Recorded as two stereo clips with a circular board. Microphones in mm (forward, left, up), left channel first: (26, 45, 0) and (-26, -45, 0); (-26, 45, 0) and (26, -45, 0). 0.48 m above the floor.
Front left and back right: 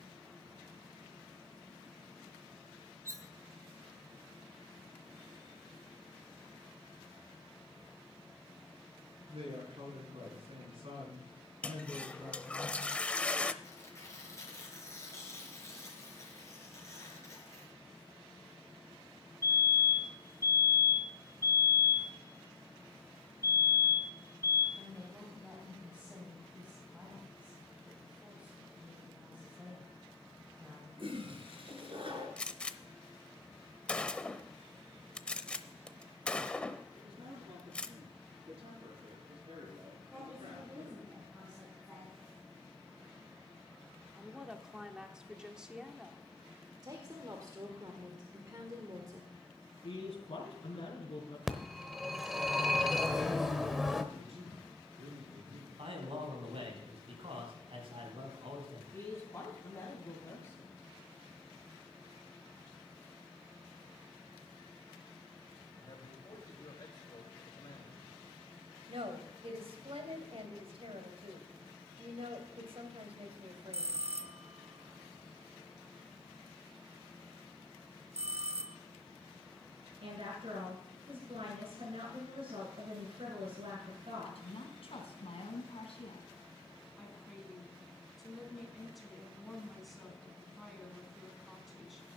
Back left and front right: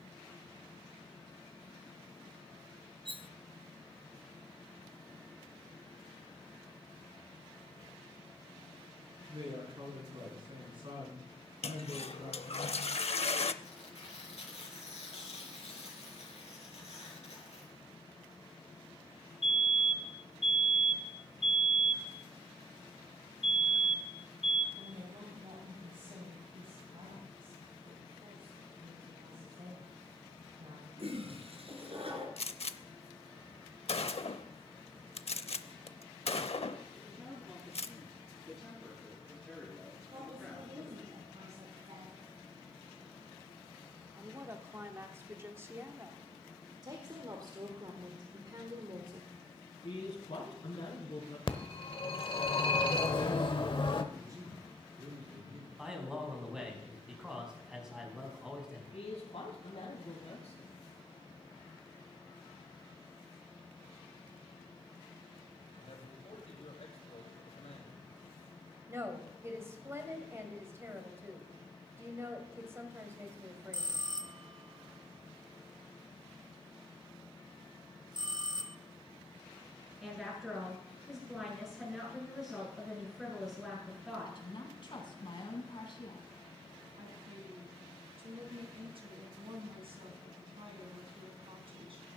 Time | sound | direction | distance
3.0 | cutlery clinking | 65° right | 0.6 m
9.3 | a woman speaking | 95° right | 5.5 m
11.6 | a toilet flushing | 140° left | 0.5 m
13.6 | tearing paper | 120° left | 5 m
19.4 | a fire alarm | 120° left | 5.5 m
24.8 | a woman speaking | 45° right | 3.5 m
31.0 | a toilet flushing | 85° right | 2.5 m
32.4 | a gunshot | 140° left | 0.7 m
36.9 | a man speaking | 145° right | 7 m
40.1 | a woman speaking | 45° right | 5.5 m
44.1 | a woman speaking | 50° right | 1.1 m
46.8 | a woman speaking | 85° right | 1.7 m
49.8 | a man speaking | 95° left | 4 m
51.5 | a phone ringing | 155° left | 1.0 m
54.1 | a man speaking | 115° right | 7.5 m
55.7 | a man speaking | 145° right | 4.5 m
58.9 | a man speaking | 120° left | 3.5 m
65.7 | a man speaking | 105° left | 6 m
68.9 | a woman speaking | 125° right | 2.5 m
73.7 | a bell | 105° right | 0.5 m
80.0 | a woman speaking | 150° right | 6.5 m
84.2 | a woman speaking | 85° left | 3.5 m
87.0 | a woman speaking | 30° right | 4 m